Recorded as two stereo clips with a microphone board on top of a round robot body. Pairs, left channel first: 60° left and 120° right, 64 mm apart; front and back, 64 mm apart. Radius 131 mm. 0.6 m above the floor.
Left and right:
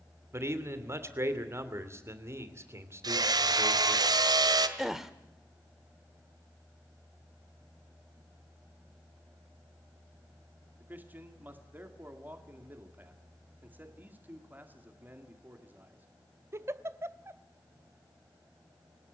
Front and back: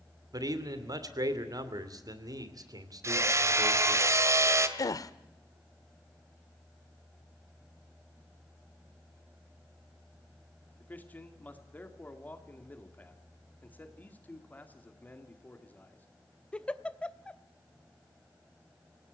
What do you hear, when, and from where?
0.3 s a man speaking: 165° right, 3 m
3.0 s hammering: 135° right, 1.7 m
4.8 s a gasp: 35° right, 0.8 m
10.8 s a man speaking: 60° right, 2.5 m
16.5 s a giggle: 75° right, 1.0 m